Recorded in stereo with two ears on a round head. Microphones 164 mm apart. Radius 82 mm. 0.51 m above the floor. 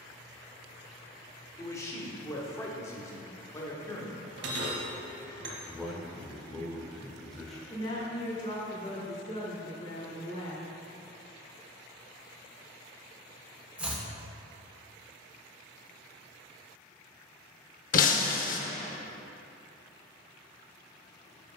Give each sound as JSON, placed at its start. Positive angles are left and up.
{"t": 1.6, "sound": "a man speaking", "side_deg": 15, "distance_m": 1.1}
{"t": 4.2, "sound": "a bell", "side_deg": -65, "distance_m": 1.2}
{"t": 5.7, "sound": "a man speaking", "side_deg": 0, "distance_m": 1.7}
{"t": 7.7, "sound": "a woman speaking", "side_deg": 35, "distance_m": 1.8}
{"t": 13.8, "sound": "chopping", "side_deg": -5, "distance_m": 0.8}
{"t": 17.9, "sound": "breaking glass", "side_deg": 45, "distance_m": 0.7}